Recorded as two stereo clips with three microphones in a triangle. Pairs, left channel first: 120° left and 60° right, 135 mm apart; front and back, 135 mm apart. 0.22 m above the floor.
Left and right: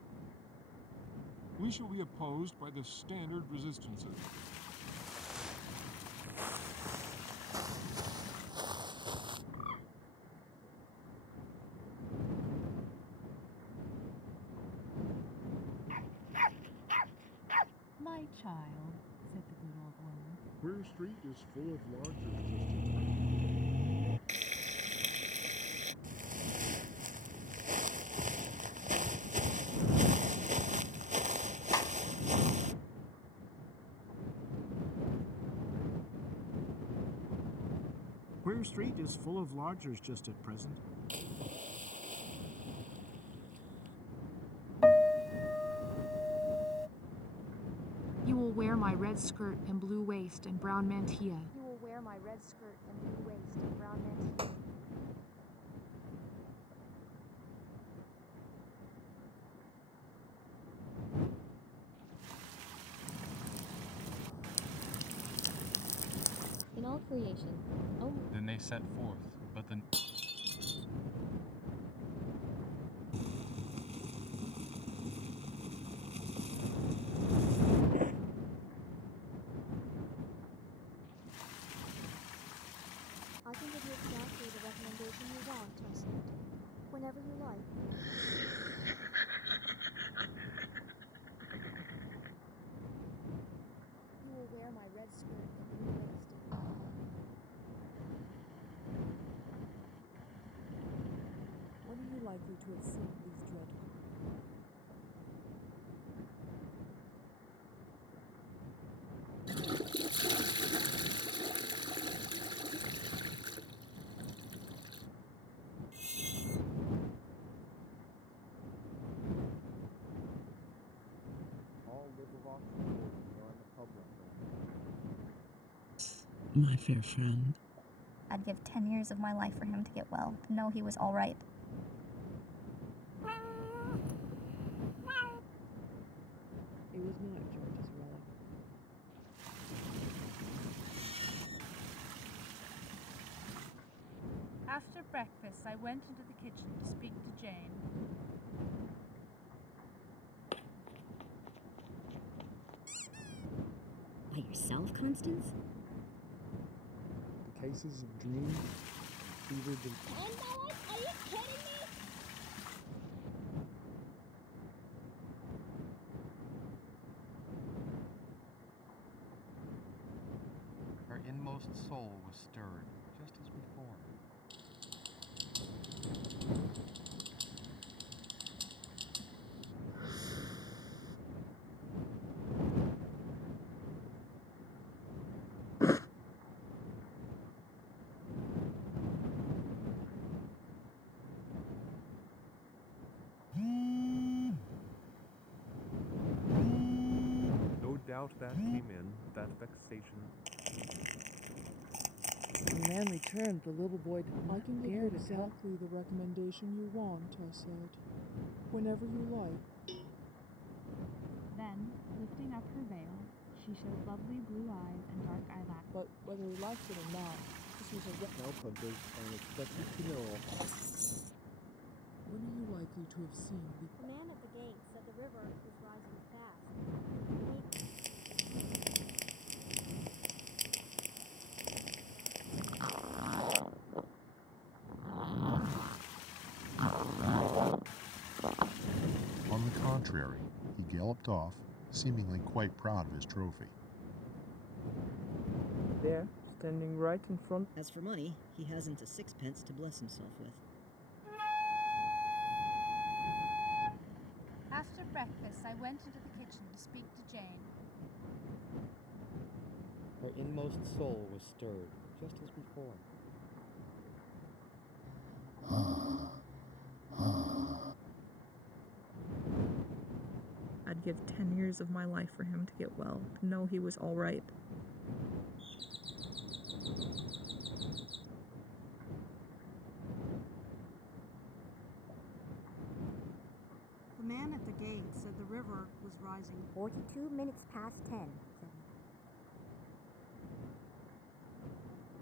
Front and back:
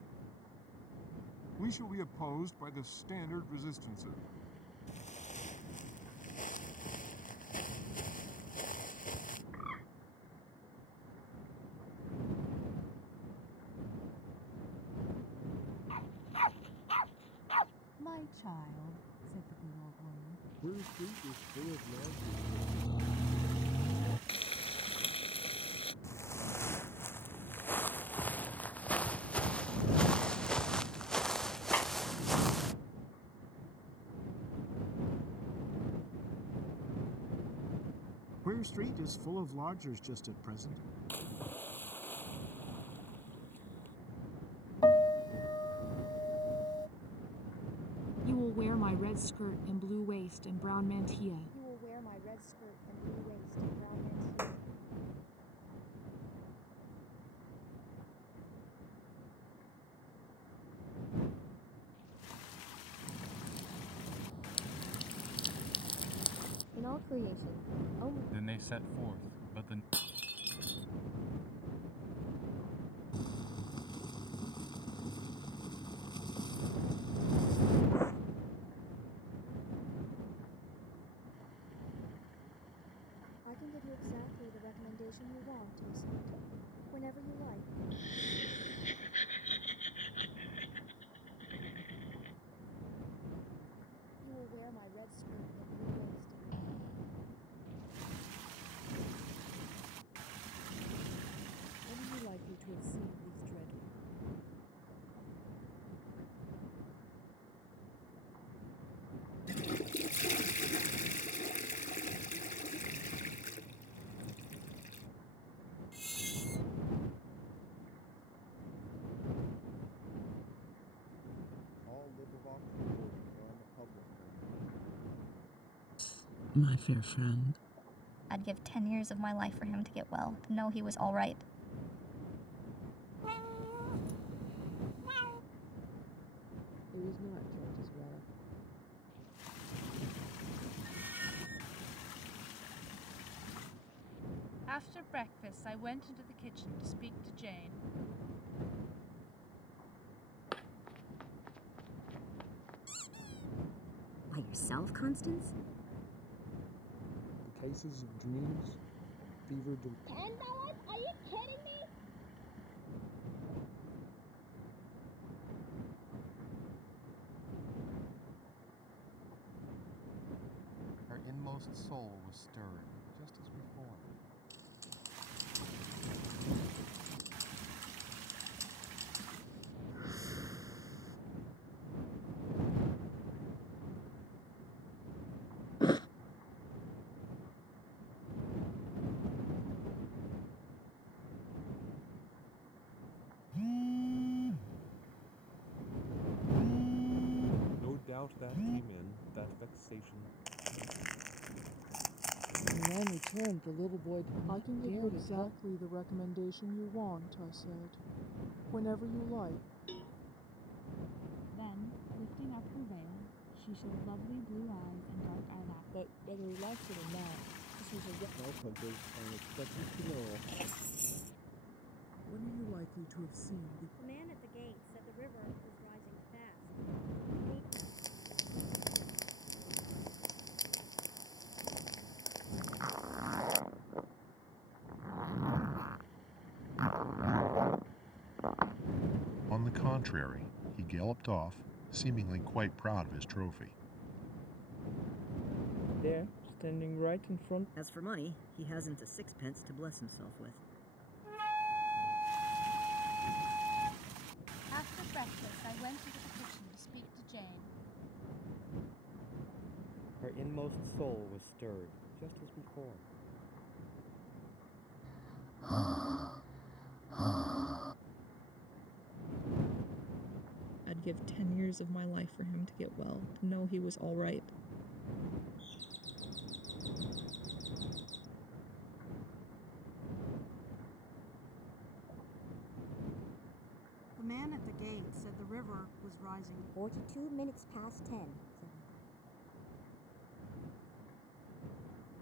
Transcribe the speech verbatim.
We shall be opposed by the standard resistances. My child, said the good old woman. Queer Street was full of lodges. Queer Street is full of lodgers just at present. You will wear my red skirt and blue waist and brown mantilla. You will wear my red skirt and blue waist and brown mantilla. In all creation. Oh. Then they set forth, but the I can give you exactly the recommendation you want, Tessent. Whenever you like. You will wear my red skirt and blue waist. When are you likely to have seen these dreadful? My fair friend. I'd give ten years of my life for him to get well, to know he was all right. It was not George's relic. After breakfast, I went into the kitchen to speak to Jane. By yourself, Constance? The cases of dreams, fever, and Alice, are you kidding me? Her inmost soul was stirred, just as before. Doubt that came in, that vexation. When the man returned, the little boy did not I can give you exactly the recommendation you want, I said. Whenever you like. Then, lifting up her veil, she showed lovely blue eyes and dark eyelashes. But whether he likes it or not, this was a get. Now, hunters are expected to know. When are you likely to have seen the... The man at the gate said the river was rising fast. On the contrary, he galloped off, seemingly quite proud of his trophy. There, standing right in front. As for money, he hasn't a sixpence to bless himself with. After breakfast, I went into the kitchen to speak to Jane. Her inmost soul was stirred, just as before. I'd give ten years of my life for him to get well, to know he was all right. The man at the gate said the river was rising. Forty-two minutes past ten, said he.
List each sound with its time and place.
1.6 s a man speaking: 55° right
4.9 s footsteps: 30° left; by 9.4 s 5° right
9.5 s a bird: 85° left
15.9 s a dog barking: 40° right
18.0 s a woman speaking: 50° left
20.6 s a man speaking: 30° left
22.0 s a siren: 60° right; by 24.2 s 55° right
24.3 s frying: 40° right
26.0 s footsteps: 70° right; by 32.7 s 90° right
31.7 s a clap: 70° left
38.5 s a man speaking: 125° right
41.1 s a splash: 75° right
44.8 s a piano: 30° left
48.3 s a woman speaking: 25° left
51.5 s a woman speaking: 25° left
54.4 s a clap: 105° right
63.1 s dripping: 50° left
66.7 s a woman speaking: 110° right
68.3 s a man speaking: 130° right
69.9 s dishes clattering: 100° right
73.1 s boiling: 45° right
77.9 s a thud: 70° right
83.5 s a woman speaking: straight ahead
87.9 s laughter: 5° left
94.2 s a woman speaking: 60° left
96.5 s an explosion: 5° left
101.8 s a woman speaking: 10° right
109.5 s a toilet flushing: 5° right
115.9 s a squeak: 90° right
121.9 s a man speaking: 15° right
126.0 s a woman speaking: 40° right
128.3 s a woman speaking: 95° right
133.2 s a cat meowing: 135° right
136.9 s a woman speaking: 60° right
140.8 s a squeak: 105° right
144.7 s a woman speaking: 100° right
150.5 s running footsteps: 85° left; by 152.8 s 80° left
152.9 s a squeak: 50° right
154.3 s a woman speaking: 70° right
157.4 s a man speaking: 40° right
160.1 s a shout: 115° right
171.1 s a man speaking: 165° right
174.5 s typing on a keyboard: 110° right
179.9 s a whoosh: 115° right
185.8 s a thud: 55° left
193.5 s a phone buzzing: 55° left
197.8 s a man speaking: 45° left
200.5 s crushing: 90° right
202.7 s a woman speaking: 40° left
204.5 s a woman speaking: 60° right
209.9 s a cowbell: 80° right
211.5 s a woman speaking: 15° left
215.9 s a woman speaking: 5° left
218.4 s a man speaking: 30° left
220.5 s keys jangling: straight ahead
222.3 s a woman speaking: 70° left
224.0 s a woman speaking: 5° right
227.7 s frying: 65° right
232.6 s a zipper: 115° right
239.5 s a man speaking: 80° right
246.0 s a woman speaking: 10° left
247.8 s a man speaking: 75° right
251.2 s a flute: 125° right
254.7 s a woman speaking: 25° right
260.2 s a man speaking: 75° left
265.0 s breathing: 85° right
270.9 s a woman speaking: 10° left
275.6 s a doorbell: 20° right
284.2 s a woman speaking: 120° right
286.8 s a woman speaking: 45° left